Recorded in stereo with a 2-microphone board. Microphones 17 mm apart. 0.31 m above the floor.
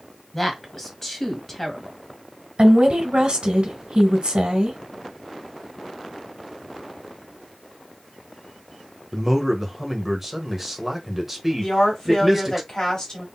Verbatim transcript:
That was too terrible. And when he'd rested, he would say, The motor of the Hummingbird suddenly slackened its speed. The art failure that cast him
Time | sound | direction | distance
0.3 | a woman speaking | 5° left (ahead or behind) | 1.6 m
2.6 | a woman speaking | 60° right (ahead or behind) | 2 m
9.1 | a man speaking | 20° right (ahead or behind) | 1.4 m
11.6 | a woman speaking | 35° left (ahead or behind) | 2.0 m